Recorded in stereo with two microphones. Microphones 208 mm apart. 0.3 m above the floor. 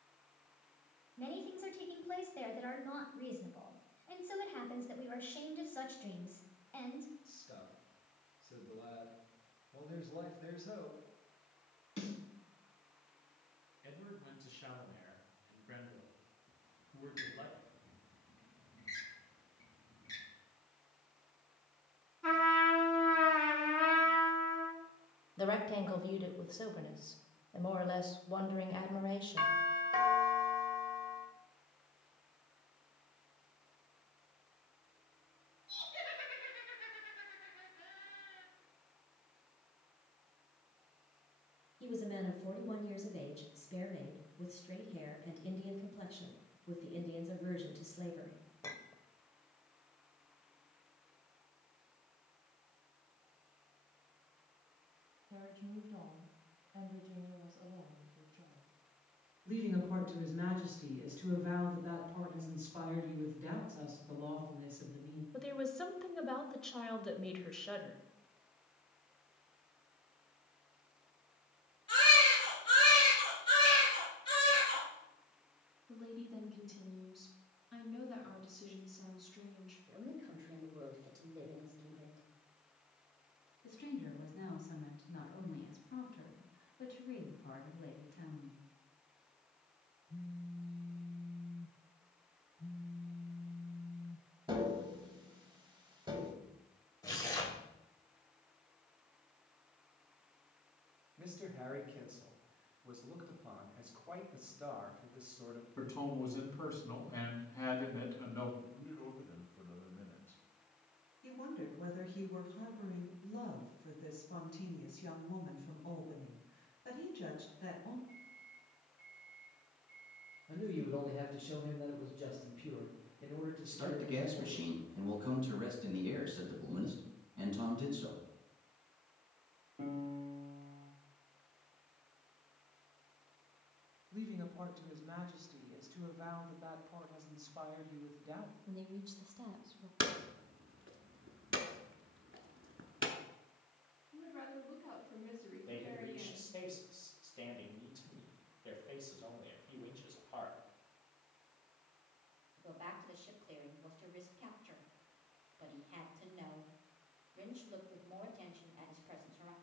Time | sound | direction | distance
1.2 | a woman speaking | 10° left (ahead or behind) | 1.5 m
7.2 | a man speaking | 50° left (ahead or behind) | 2.5 m
12.0 | a snare drum | 30° left (ahead or behind) | 3 m
13.8 | a man speaking | 65° left (ahead or behind) | 2 m
16.5 | a squeak | 20° left (ahead or behind) | 2 m
22.2 | a trumpet | 5° left (ahead or behind) | 2 m
25.4 | a woman speaking | 20° left (ahead or behind) | 0.9 m
29.4 | a doorbell | 20° right (ahead or behind) | 2 m
35.7 | laughter | 25° left (ahead or behind) | 3 m
41.8 | a woman speaking | 30° left (ahead or behind) | 2.5 m
48.6 | a clink | 15° left (ahead or behind) | 0.6 m
55.3 | a woman speaking | 20° right (ahead or behind) | 3 m
59.5 | a woman speaking | 10° right (ahead or behind) | 4 m
65.3 | a woman speaking | 5° left (ahead or behind) | 0.9 m
71.9 | a baby crying | 25° left (ahead or behind) | 4 m
75.9 | a woman speaking | centre (ahead or behind) | 3.5 m
79.9 | a woman speaking | 20° right (ahead or behind) | 1.4 m
83.6 | a woman speaking | 55° left (ahead or behind) | 1.8 m
90.1 | a phone buzzing | 20° right (ahead or behind) | 2 m
94.5 | tapping | 20° right (ahead or behind) | 1.0 m
97.0 | tearing paper | 20° left (ahead or behind) | 1.3 m
101.2 | a man speaking | 5° right (ahead or behind) | 1.7 m
105.8 | a man speaking | 15° left (ahead or behind) | 2.0 m
108.6 | a man speaking | 10° left (ahead or behind) | 1.2 m
111.2 | a woman speaking | 55° left (ahead or behind) | 2.5 m
118.1 | a microwave | 35° left (ahead or behind) | 4.5 m
120.5 | a man speaking | 40° left (ahead or behind) | 1.7 m
123.7 | a man speaking | 25° right (ahead or behind) | 3.5 m
129.8 | a piano | 30° right (ahead or behind) | 1.2 m
134.1 | a woman speaking | 20° right (ahead or behind) | 1.1 m
138.7 | a woman speaking | 20° right (ahead or behind) | 0.9 m
140.0 | hammering | 75° right (ahead or behind) | 0.9 m
144.1 | a woman speaking | 10° left (ahead or behind) | 2.5 m
145.7 | a man speaking | 20° left (ahead or behind) | 2 m
152.6 | a woman speaking | 35° right (ahead or behind) | 1.4 m